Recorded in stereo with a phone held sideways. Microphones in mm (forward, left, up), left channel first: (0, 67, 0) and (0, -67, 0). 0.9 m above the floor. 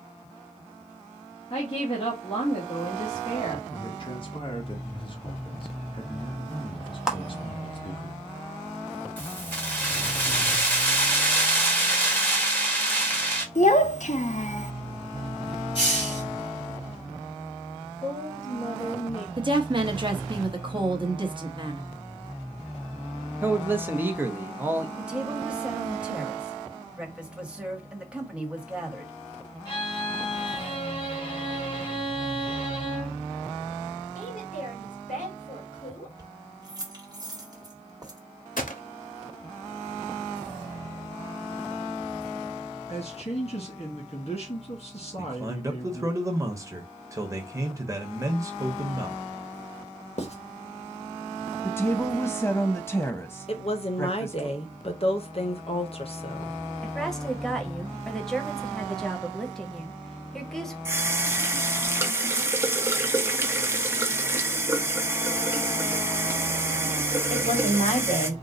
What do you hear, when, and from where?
1.5 s a woman speaking: 40° left (ahead or behind), 1.4 m
3.7 s a man speaking: 40° left (ahead or behind), 1.1 m
7.1 s a clap: 5° right (ahead or behind), 0.8 m
9.2 s keys jangling: 15° left (ahead or behind), 1.4 m
13.6 s a child speaking: 60° left (ahead or behind), 0.5 m
15.8 s a hiss: 45° left (ahead or behind), 2.5 m
18.0 s a woman speaking: 50° left (ahead or behind), 1.2 m
19.4 s a woman speaking: 35° right (ahead or behind), 1.0 m
23.4 s a man speaking: 15° right (ahead or behind), 0.7 m
25.0 s a woman speaking: 10° right (ahead or behind), 1.3 m
29.6 s a violin: 40° left (ahead or behind), 2.5 m
34.1 s a woman speaking: 75° left (ahead or behind), 2.5 m
36.2 s keys jangling: 30° right (ahead or behind), 1.0 m
38.6 s a gunshot: 85° left, 0.7 m
42.9 s a man speaking: 50° left (ahead or behind), 1.4 m
45.2 s a man speaking: 20° right (ahead or behind), 0.9 m
50.2 s writing: 55° left (ahead or behind), 1.0 m
51.6 s a woman speaking: 15° left (ahead or behind), 0.6 m
53.5 s a woman speaking: 50° left (ahead or behind), 0.7 m
56.8 s a woman speaking: 5° left (ahead or behind), 0.8 m
60.9 s a running tap: 20° right (ahead or behind), 0.6 m
67.3 s a woman speaking: 60° left (ahead or behind), 2.5 m